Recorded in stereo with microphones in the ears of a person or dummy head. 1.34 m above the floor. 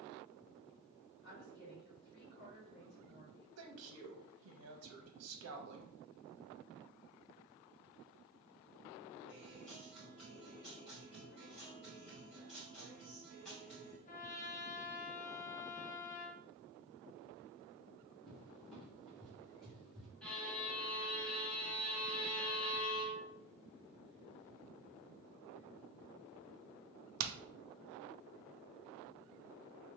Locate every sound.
1.2 s a woman speaking: 60° left (ahead or behind), 2 m
3.6 s a woman speaking: 80° right, 1.2 m
9.3 s a guitar: 5° left (ahead or behind), 2 m
14.1 s a trumpet: 40° left (ahead or behind), 0.6 m
18.3 s a cupboard door: 5° left (ahead or behind), 1.5 m
20.2 s a violin: 10° left (ahead or behind), 1.2 m
27.2 s hammering: 85° right, 0.6 m